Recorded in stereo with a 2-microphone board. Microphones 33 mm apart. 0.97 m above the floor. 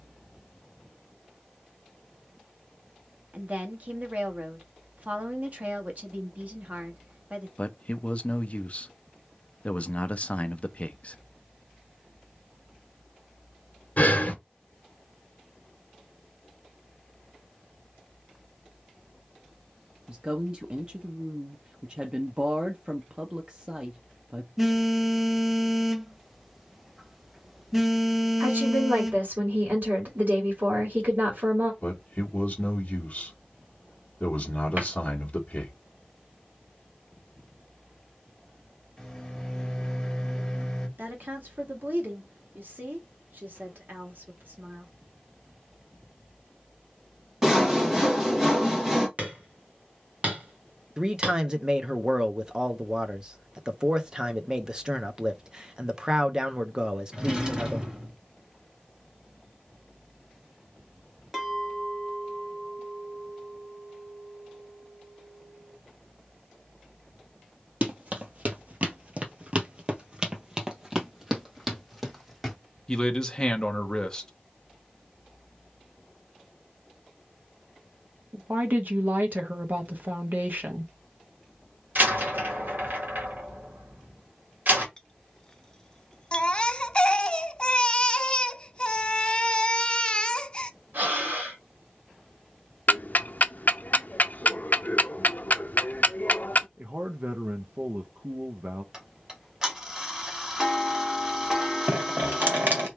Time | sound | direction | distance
3.3 | a woman speaking | 50° right (ahead or behind) | 1.3 m
7.6 | a man speaking | 40° left (ahead or behind) | 0.7 m
14.0 | breathing | 50° left (ahead or behind) | 1.5 m
20.1 | a woman speaking | 30° right (ahead or behind) | 0.8 m
24.6 | a phone buzzing | 5° right (ahead or behind) | 0.5 m
28.4 | a woman speaking | 75° right (ahead or behind) | 2 m
31.8 | a man speaking | 40° left (ahead or behind) | 1.4 m
34.8 | a cupboard door | 70° right (ahead or behind) | 1.9 m
39.0 | a microwave | 15° left (ahead or behind) | 1.7 m
41.0 | a woman speaking | 75° right (ahead or behind) | 1.9 m
47.4 | sawing | 15° right (ahead or behind) | 1.6 m
49.2 | hammering | 45° right (ahead or behind) | 1.9 m
51.0 | a man speaking | 25° right (ahead or behind) | 0.9 m
57.1 | a drawer | 25° right (ahead or behind) | 1.8 m
61.3 | a clink | 10° right (ahead or behind) | 1.6 m
67.8 | running footsteps | 45° right (ahead or behind) | 1.5 m
72.9 | a man speaking | 20° left (ahead or behind) | 1.0 m
78.3 | a woman speaking | 70° right (ahead or behind) | 1.2 m
82.0 | a door slam | 70° right (ahead or behind) | 2.0 m
85.0 | a clink | 20° left (ahead or behind) | 0.6 m
86.3 | a baby crying | 30° left (ahead or behind) | 0.5 m
90.9 | breathing | 80° right | 2 m
92.9 | ticking | 60° left (ahead or behind) | 0.5 m
96.8 | a man speaking | 55° right (ahead or behind) | 0.7 m
98.9 | ticking | 20° right (ahead or behind) | 1.0 m
101.9 | dripping | 70° right (ahead or behind) | 2 m